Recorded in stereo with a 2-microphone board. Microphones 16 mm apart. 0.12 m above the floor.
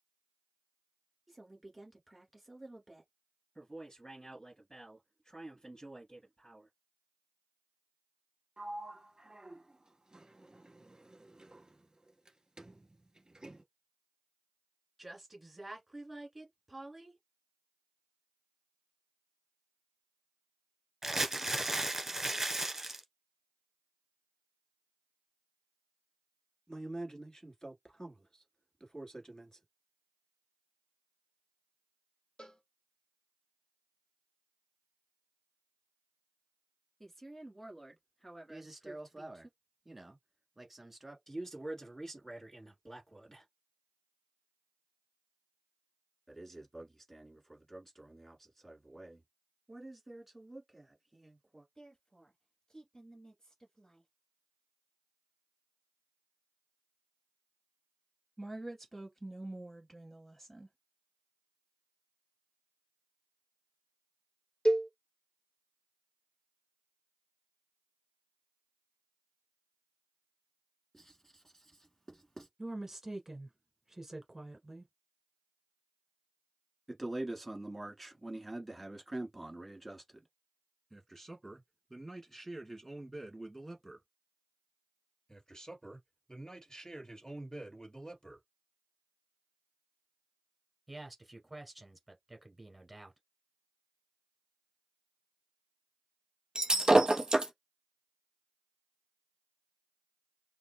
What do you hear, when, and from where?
1.3 s a woman speaking: 5° right (ahead or behind), 1.3 m
3.5 s a man speaking: 40° left (ahead or behind), 1.7 m
8.6 s a sliding door: 55° right (ahead or behind), 0.7 m
15.0 s a woman speaking: 10° right (ahead or behind), 1.8 m
21.0 s crumpling: 25° right (ahead or behind), 1.1 m
26.7 s a man speaking: 40° left (ahead or behind), 1.6 m
32.4 s a cowbell: 70° left (ahead or behind), 1.2 m
37.0 s a woman speaking: 15° left (ahead or behind), 1.2 m
38.5 s a man speaking: 15° right (ahead or behind), 1.1 m
41.3 s a man speaking: 25° left (ahead or behind), 1.7 m
46.3 s a man speaking: 15° left (ahead or behind), 1.6 m
49.7 s a woman speaking: 5° right (ahead or behind), 1.6 m
51.8 s a woman speaking: 35° left (ahead or behind), 1.8 m
58.4 s a woman speaking: 15° left (ahead or behind), 1.7 m
64.7 s a cowbell: 65° left (ahead or behind), 0.7 m
70.9 s writing: 25° left (ahead or behind), 1.5 m
72.6 s a woman speaking: 25° right (ahead or behind), 1.2 m
76.9 s a man speaking: 5° left (ahead or behind), 1.1 m
80.9 s a man speaking: 20° left (ahead or behind), 1.8 m
85.3 s a man speaking: 45° left (ahead or behind), 1.9 m
90.9 s a man speaking: 5° right (ahead or behind), 1.1 m
96.5 s breaking glass: 50° right (ahead or behind), 0.8 m